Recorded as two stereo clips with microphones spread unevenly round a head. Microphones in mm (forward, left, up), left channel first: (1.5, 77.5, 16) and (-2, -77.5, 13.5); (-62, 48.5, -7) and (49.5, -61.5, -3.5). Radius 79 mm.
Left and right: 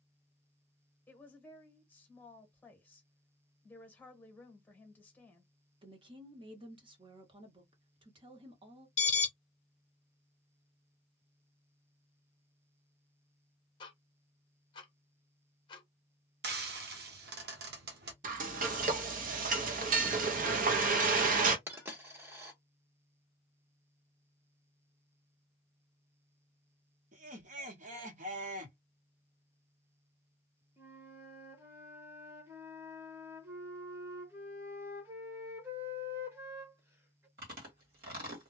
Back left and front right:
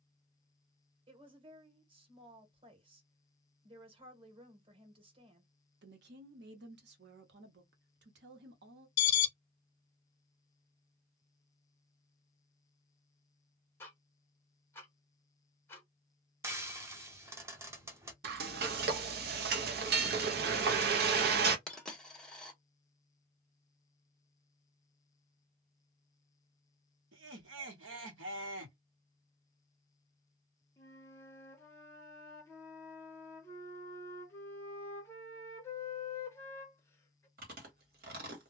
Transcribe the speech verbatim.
It was a very small place. There was hardly room for him to stand. Then the king made them to swear upon a book to tell him all.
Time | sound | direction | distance
1.1 | a woman speaking | 10° left | 1.1 m
5.8 | a woman speaking | 30° right | 0.9 m
9.0 | an alarm | 130° left | 0.8 m
13.8 | ticking | 70° left | 0.7 m
16.4 | frying | 120° right | 0.7 m
18.2 | frying | 55° right | 0.7 m
21.7 | a dropped coin | 145° right | 0.9 m
27.1 | laughter | 45° right | 1.0 m
30.8 | a flute | 155° right | 0.8 m
37.4 | chewing | 60° right | 1.3 m